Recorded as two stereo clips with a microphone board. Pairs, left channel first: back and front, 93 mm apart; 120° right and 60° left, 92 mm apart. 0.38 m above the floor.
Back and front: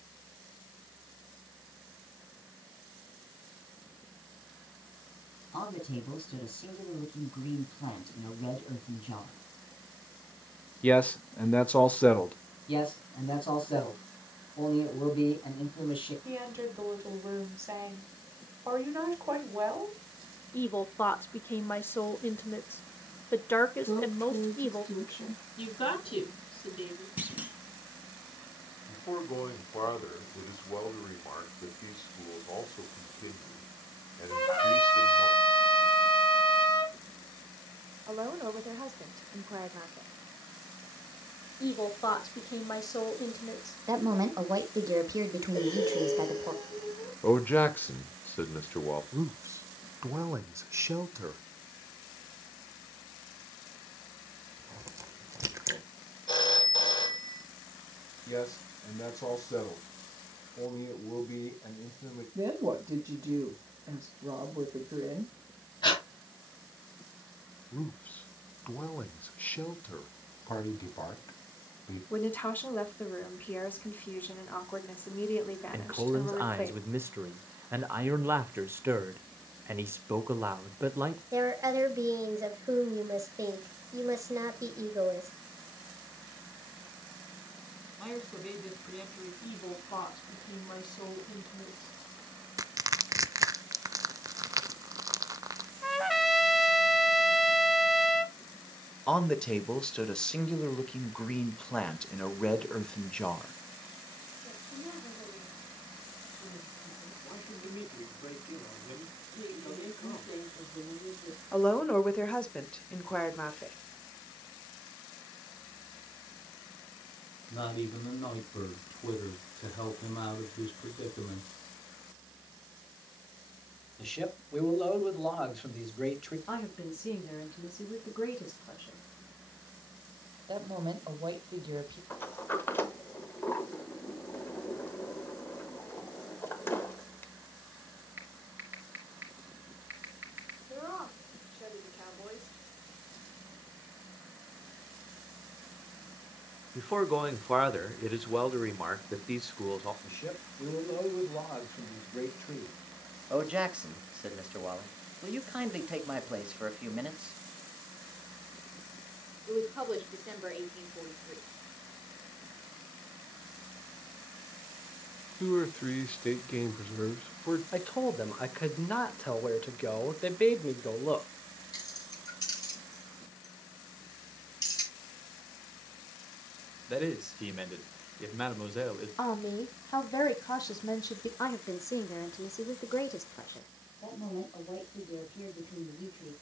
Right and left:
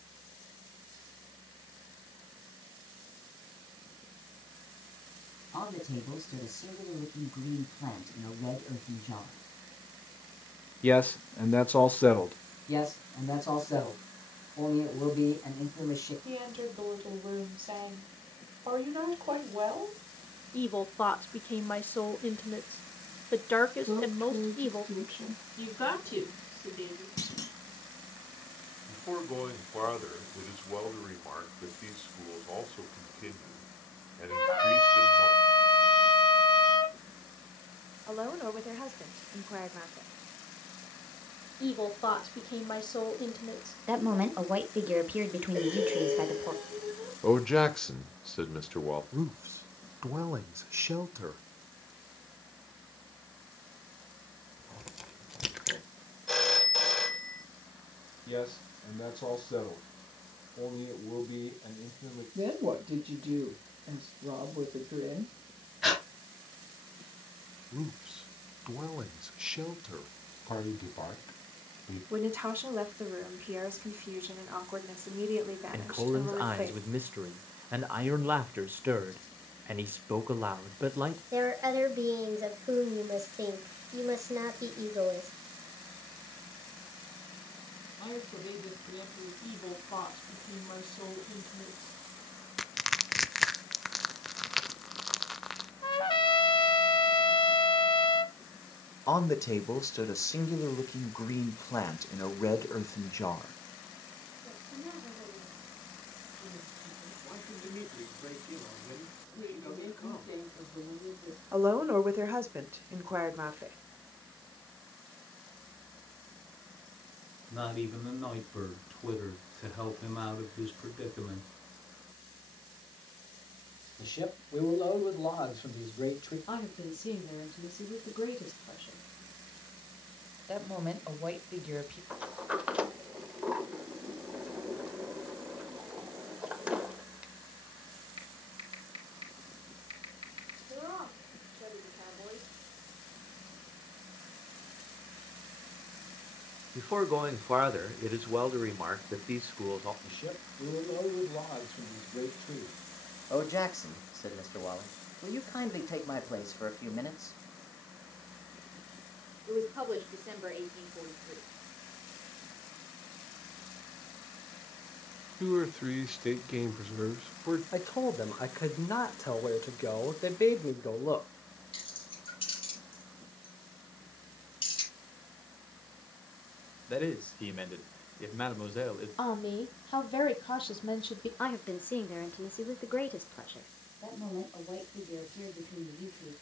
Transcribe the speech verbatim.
On the table stood a singular-looking green plant in a red earthen jar. Yes, and that's all settled. Yes, and that's all settled. Only it will be an infamous ship. He entered the little room, saying, "Are you not quite well?" Evil thoughts became my sole intimates. The darkest Don't and most evil. Future. You've got to, said Daisy. Before going farther, it is well to remark that these schools also continue and increase in no- Alone or with her husband? Inquired Martha. Evil thoughts became my sole intimates. That moment, a white figure appeared between the yew trees by the porch. "Oh, Jackson," said Mister Walt. "Roofs, dwellings, shelter." Yes, and that's all settled. Only it will be an infamous... Then what did you do? Asked Rob with a grin. Roofs, dwellings, shelter. Party debarked. When Natasha left the room, Pierre's confusion and awkwardness immediately vanished. And Colin's and eyes with mystery and iron laughter stirred, and he spoke aloud, but light. There are other beings of whom you must think. You must not be egoist. I forbade this preemptory evil thoughts became my sole intimates. On the table stood a singular-looking green plant in a red earthen jar. Alone or with her husband? Inquired Maffei. Not even a nightbird twittered to help him out of his predicament. The ship we will load with logs from these great trees. I have been seeing their intimacy with the greatest pleasure. At that moment, a white figure appeared. They're off, shouted the cowboys. Before going farther, it is well to remark that these schools... All the ship we will load with logs from these great trees. "Oh, Jackson," said Mister Wally, "will you kindly take my place for a few minutes?" It was published December eighteen forty-three. Two or three state game preserves for... I told them I could not tell where to go. They bade me go look. That is, he amended, if Mademoiselle is... Ah, me, how very cautious men should be. I have been seeing their intimacy with the greatest pleasure. At that moment, a white figure appeared between the yew trees.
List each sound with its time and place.
5.5 s a man speaking: straight behind, 7 m
10.8 s a man speaking: 145° right, 0.8 m
12.7 s a man speaking: 170° right, 4 m
16.2 s a woman speaking: 55° left, 3 m
20.5 s a woman speaking: 160° right, 0.8 m
23.9 s a woman speaking: 125° left, 6.5 m
25.6 s a woman speaking: 175° left, 5.5 m
27.2 s a clunk: 75° right, 1.1 m
28.9 s a man speaking: 160° left, 1.9 m
34.3 s a trumpet: 160° right, 4 m
38.1 s a woman speaking: 20° right, 1.1 m
41.6 s a woman speaking: 145° right, 1.7 m
43.9 s a woman speaking: 5° right, 1.4 m
45.5 s breathing: 135° left, 5 m
47.2 s a man speaking: 165° left, 0.8 m
49.1 s a man speaking: 25° left, 0.9 m
54.6 s a crack: 25° right, 1.0 m
56.3 s a phone ringing: 150° left, 1.3 m
58.3 s a man speaking: 135° right, 1.8 m
62.4 s a woman speaking: 50° left, 2.5 m
65.8 s breathing: 145° left, 5 m
67.7 s a man speaking: 130° left, 0.9 m
70.5 s a man speaking: 145° right, 1.8 m
72.1 s a woman speaking: 115° left, 1.8 m
75.7 s a man speaking: 20° left, 1.0 m
81.3 s a woman speaking: 30° left, 1.5 m
88.0 s a man speaking: 95° right, 3 m
89.4 s a woman speaking: 145° right, 3 m
92.6 s crushing: 30° right, 0.5 m
95.8 s a trumpet: 90° right, 0.7 m
99.1 s a man speaking: 105° right, 1.2 m
104.4 s a woman speaking: 130° left, 5.5 m
107.2 s a man speaking: 175° left, 7 m
109.3 s a woman speaking: 165° right, 4 m
111.5 s a woman speaking: 105° left, 1.1 m
117.5 s a man speaking: 150° left, 5 m
124.0 s a man speaking: 95° right, 2 m
126.5 s a woman speaking: 125° right, 2.5 m
130.5 s a woman speaking: 20° right, 1.6 m
132.1 s a sliding door: 130° left, 1.0 m
138.2 s typing on a keyboard: 65° left, 2.5 m
140.7 s a woman speaking: 85° left, 3.5 m
146.8 s a man speaking: 80° left, 0.9 m
150.0 s a man speaking: 125° right, 3 m
153.3 s a man speaking: 75° right, 1.4 m
159.5 s a woman speaking: 55° left, 1.5 m
165.4 s a man speaking: 130° left, 0.8 m
167.7 s a man speaking: 115° right, 1.1 m
171.7 s keys jangling: 135° right, 3 m
176.9 s a man speaking: 70° right, 1.2 m
179.2 s a woman speaking: 135° right, 1.9 m
181.4 s a woman speaking: 175° right, 0.9 m
184.0 s a woman speaking: 175° left, 3 m